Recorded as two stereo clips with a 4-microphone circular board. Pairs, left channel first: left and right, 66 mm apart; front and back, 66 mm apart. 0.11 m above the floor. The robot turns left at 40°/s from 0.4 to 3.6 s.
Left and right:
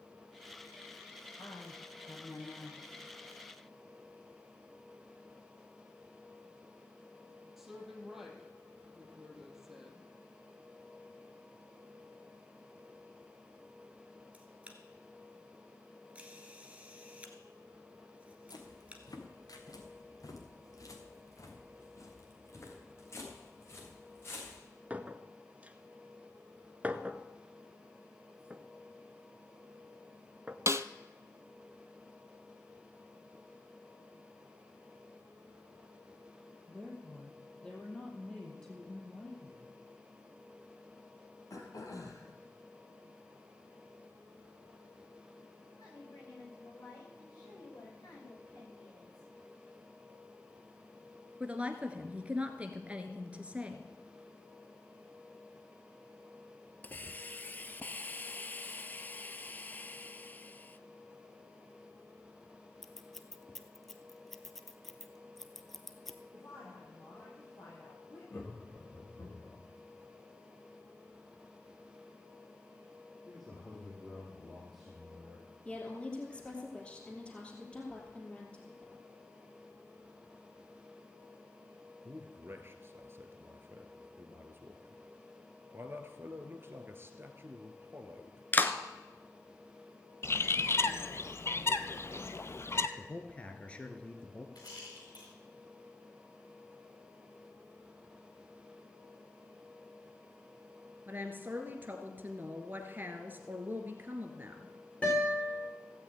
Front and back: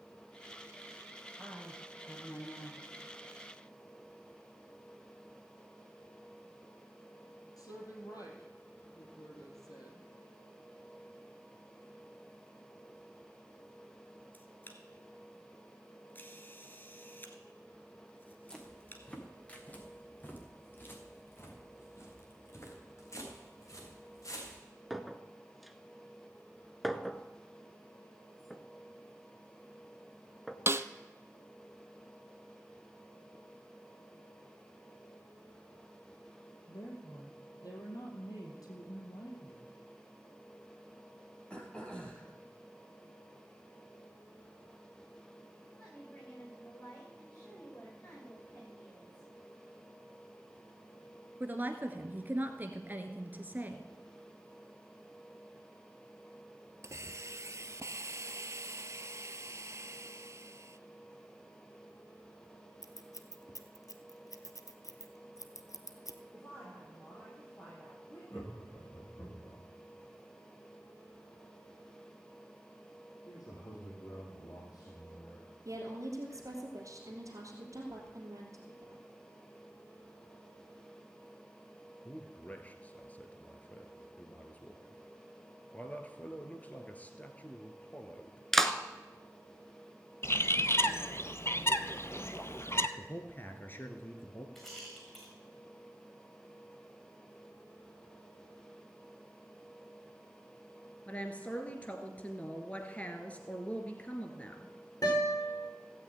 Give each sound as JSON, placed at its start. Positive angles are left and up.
{"t": 1.4, "sound": "a woman speaking", "azimuth_deg": 115, "distance_m": 4.0}
{"t": 7.6, "sound": "a woman speaking", "azimuth_deg": -5, "distance_m": 3.5}
{"t": 14.3, "sound": "a camera shutter", "azimuth_deg": -35, "distance_m": 1.4}
{"t": 18.5, "sound": "footsteps", "azimuth_deg": 80, "distance_m": 3.0}
{"t": 24.9, "sound": "a clink", "azimuth_deg": -90, "distance_m": 0.7}
{"t": 30.7, "sound": "a snare drum", "azimuth_deg": -135, "distance_m": 0.5}
{"t": 36.7, "sound": "a woman speaking", "azimuth_deg": 15, "distance_m": 4.0}
{"t": 41.5, "sound": "throat clearing", "azimuth_deg": 75, "distance_m": 2.0}
{"t": 45.8, "sound": "a woman speaking", "azimuth_deg": 65, "distance_m": 8.5}
{"t": 51.4, "sound": "a woman speaking", "azimuth_deg": -145, "distance_m": 1.4}
{"t": 56.8, "sound": "a hiss", "azimuth_deg": 150, "distance_m": 0.6}
{"t": 62.8, "sound": "scissors", "azimuth_deg": 5, "distance_m": 0.9}
{"t": 66.3, "sound": "a woman speaking", "azimuth_deg": 60, "distance_m": 5.0}
{"t": 68.3, "sound": "laughter", "azimuth_deg": 35, "distance_m": 7.5}
{"t": 73.2, "sound": "a man speaking", "azimuth_deg": 10, "distance_m": 4.0}
{"t": 75.7, "sound": "a woman speaking", "azimuth_deg": 160, "distance_m": 2.5}
{"t": 82.0, "sound": "a man speaking", "azimuth_deg": -55, "distance_m": 1.5}
{"t": 88.5, "sound": "a clap", "azimuth_deg": 80, "distance_m": 0.9}
{"t": 90.2, "sound": "a bird", "azimuth_deg": 45, "distance_m": 0.6}
{"t": 93.0, "sound": "a man speaking", "azimuth_deg": 30, "distance_m": 1.4}
{"t": 94.5, "sound": "a rattle", "azimuth_deg": 80, "distance_m": 4.5}
{"t": 101.1, "sound": "a woman speaking", "azimuth_deg": -55, "distance_m": 1.4}
{"t": 105.0, "sound": "a guitar", "azimuth_deg": 20, "distance_m": 5.5}